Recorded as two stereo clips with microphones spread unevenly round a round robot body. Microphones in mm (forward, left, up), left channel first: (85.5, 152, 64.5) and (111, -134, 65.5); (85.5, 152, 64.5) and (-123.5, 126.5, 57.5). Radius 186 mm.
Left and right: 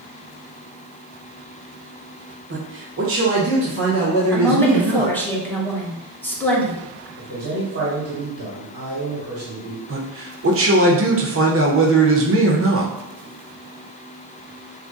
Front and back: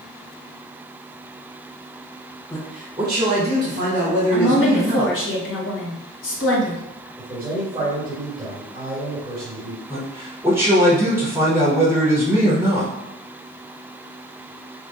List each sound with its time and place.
2.5 s a man speaking: 60° right, 1.0 m; by 5.1 s 140° right, 3 m
4.3 s a woman speaking: 10° left, 1.7 m
7.2 s a man speaking: 100° right, 2.0 m
9.9 s a man speaking: 100° right, 1.0 m